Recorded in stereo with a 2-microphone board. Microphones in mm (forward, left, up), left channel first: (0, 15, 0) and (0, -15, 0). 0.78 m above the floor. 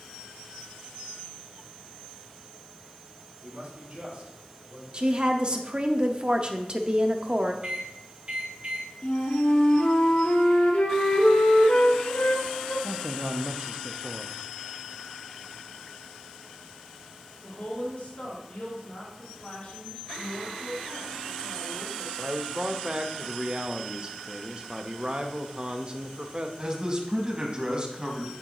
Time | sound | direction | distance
3.4 | a man speaking | 60° right (ahead or behind) | 2.5 m
4.9 | a woman speaking | 35° right (ahead or behind) | 0.7 m
7.6 | a microwave | 45° right (ahead or behind) | 2 m
9.0 | a flute | 65° left (ahead or behind) | 1.2 m
12.8 | a man speaking | 35° right (ahead or behind) | 0.6 m
17.4 | a woman speaking | 60° left (ahead or behind) | 3 m
22.2 | a man speaking | 30° right (ahead or behind) | 0.6 m
26.6 | a man speaking | 30° right (ahead or behind) | 1.2 m